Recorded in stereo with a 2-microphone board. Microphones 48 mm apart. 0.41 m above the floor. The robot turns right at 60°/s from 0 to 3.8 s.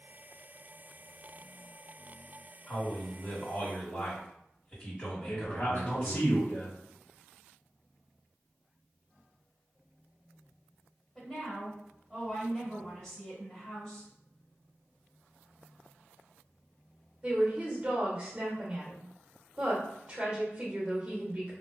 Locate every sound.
2.7 s a man speaking: 60° left, 1.8 m; by 6.3 s 125° left, 1.8 m
5.3 s a man speaking: 45° left (ahead or behind), 1.4 m
11.2 s a woman speaking: 20° left (ahead or behind), 1.7 m
17.2 s a woman speaking: 20° right (ahead or behind), 1.1 m